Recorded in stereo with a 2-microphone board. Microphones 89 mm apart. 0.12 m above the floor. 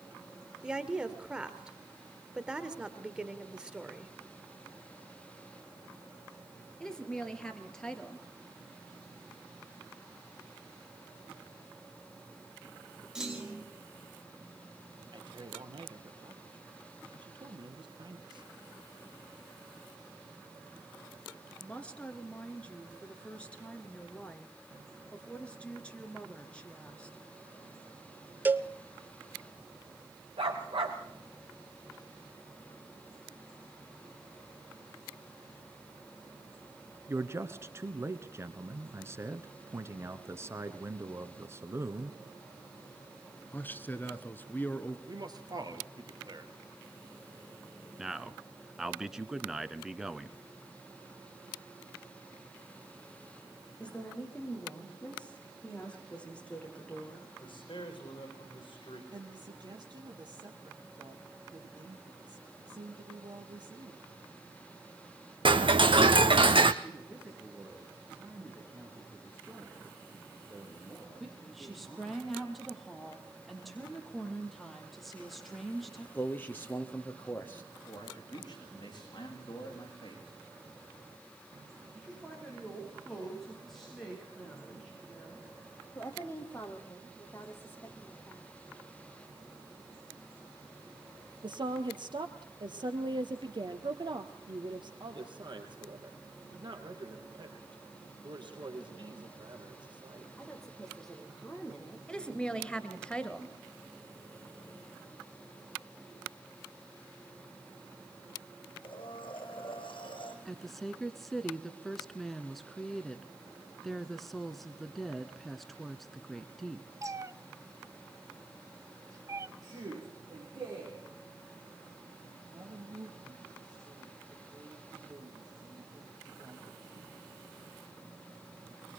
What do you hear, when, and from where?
0.6 s a woman speaking: 10° right (ahead or behind), 2.0 m
6.8 s a woman speaking: 10° left (ahead or behind), 3 m
13.2 s a clunk: 5° right (ahead or behind), 4 m
15.1 s a man speaking: 60° right (ahead or behind), 2.5 m
21.6 s a woman speaking: 15° left (ahead or behind), 2 m
28.4 s a cowbell: 20° right (ahead or behind), 0.9 m
30.4 s a dog barking: 75° right (ahead or behind), 5 m
37.1 s a man speaking: 30° right (ahead or behind), 1.4 m
43.5 s a man speaking: 20° left (ahead or behind), 1.2 m
45.1 s a man speaking: 50° right (ahead or behind), 2.5 m
48.0 s a man speaking: 5° right (ahead or behind), 1.1 m
53.8 s a woman speaking: 15° left (ahead or behind), 7.5 m
57.4 s a man speaking: 60° left (ahead or behind), 8 m
59.1 s a woman speaking: 55° right (ahead or behind), 4 m
65.5 s ticking: 70° right (ahead or behind), 1.3 m
66.8 s a man speaking: 15° right (ahead or behind), 6.5 m
71.2 s a woman speaking: centre (ahead or behind), 3.5 m
76.2 s a man speaking: 20° left (ahead or behind), 3 m
77.9 s a man speaking: 50° left (ahead or behind), 8 m
81.9 s a man speaking: 5° left (ahead or behind), 10 m
86.0 s a woman speaking: 25° left (ahead or behind), 4 m
91.4 s a woman speaking: 60° right (ahead or behind), 2.5 m
95.0 s a woman speaking: 60° right (ahead or behind), 3.5 m
100.4 s a woman speaking: 5° left (ahead or behind), 5.5 m
102.1 s a woman speaking: 10° left (ahead or behind), 2 m
108.8 s a blender: 65° left (ahead or behind), 6 m
110.5 s a woman speaking: centre (ahead or behind), 1.1 m
117.0 s a cat meowing: 35° right (ahead or behind), 0.7 m
119.6 s a man speaking: 45° right (ahead or behind), 7 m
122.5 s a woman speaking: 50° right (ahead or behind), 7 m